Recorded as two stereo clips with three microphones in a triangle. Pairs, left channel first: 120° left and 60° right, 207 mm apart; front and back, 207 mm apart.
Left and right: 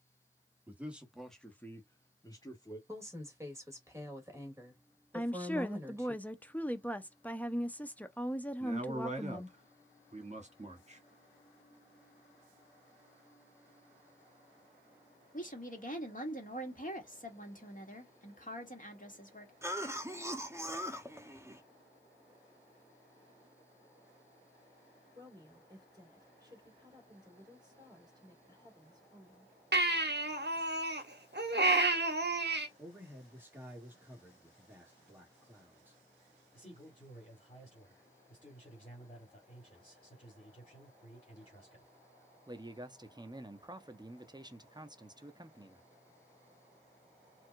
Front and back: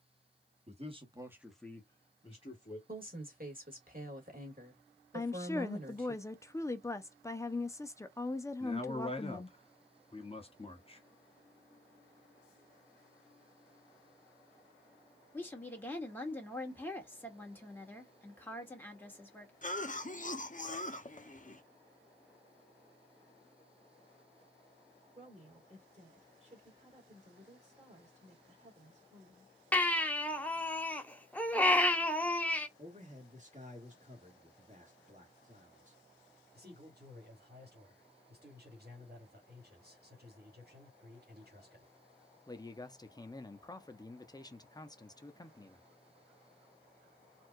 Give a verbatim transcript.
With this apostrophe, Mister Flint... Wilson's face was pale with anger. I'm sure that the boys are truly blessed by having a sister always at home to welcome them. Now we're right up. We must march. We shall meet again in London or in Paris, said one to another, and cards and addresses were... Romeo, if dead, should be cut up into little stars to make the heavens holy. Overhead, the sky was covered with vast black clouds. I see gold jewelry of highest order. The student should examine that of the ancients, such as the Egyptian, Greek, and Etruscan. Lady Augusta came in and proffered the invitation to Constance to accompany them.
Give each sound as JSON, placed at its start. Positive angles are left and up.
{"t": 0.7, "sound": "a man speaking", "azimuth_deg": -140, "distance_m": 1.2}
{"t": 2.9, "sound": "a woman speaking", "azimuth_deg": -135, "distance_m": 2.0}
{"t": 5.1, "sound": "a woman speaking", "azimuth_deg": 50, "distance_m": 0.5}
{"t": 8.6, "sound": "a man speaking", "azimuth_deg": -40, "distance_m": 1.3}
{"t": 15.3, "sound": "a woman speaking", "azimuth_deg": 80, "distance_m": 1.5}
{"t": 19.6, "sound": "a cough", "azimuth_deg": 10, "distance_m": 0.8}
{"t": 25.1, "sound": "a woman speaking", "azimuth_deg": -130, "distance_m": 2.0}
{"t": 29.7, "sound": "a baby crying", "azimuth_deg": -80, "distance_m": 0.9}
{"t": 32.8, "sound": "a man speaking", "azimuth_deg": -140, "distance_m": 1.5}
{"t": 36.5, "sound": "a man speaking", "azimuth_deg": 170, "distance_m": 1.7}
{"t": 42.5, "sound": "a man speaking", "azimuth_deg": -35, "distance_m": 0.6}